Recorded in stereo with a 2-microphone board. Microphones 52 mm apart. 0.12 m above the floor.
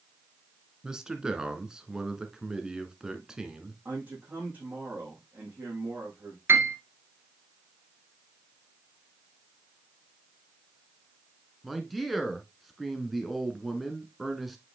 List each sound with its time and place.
0.8 s a man speaking: 10° right (ahead or behind), 1.2 m
3.9 s a man speaking: 35° right (ahead or behind), 5 m
6.5 s a piano: 45° right (ahead or behind), 1.5 m
11.6 s a man speaking: centre (ahead or behind), 1.1 m